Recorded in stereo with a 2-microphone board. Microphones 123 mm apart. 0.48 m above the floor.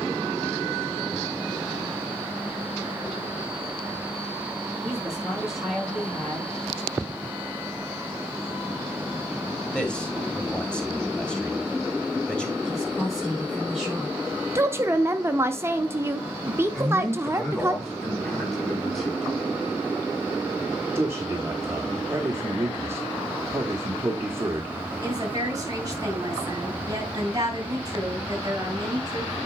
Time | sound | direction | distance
4.8 | a woman speaking | centre (ahead or behind) | 5.5 m
9.7 | a man speaking | 5° left (ahead or behind) | 2.5 m
12.6 | a woman speaking | centre (ahead or behind) | 4 m
14.6 | a woman speaking | 20° right (ahead or behind) | 0.7 m
16.7 | a man speaking | 5° left (ahead or behind) | 3.5 m
20.9 | a man speaking | 20° right (ahead or behind) | 1.2 m
25.0 | a woman speaking | 30° right (ahead or behind) | 3 m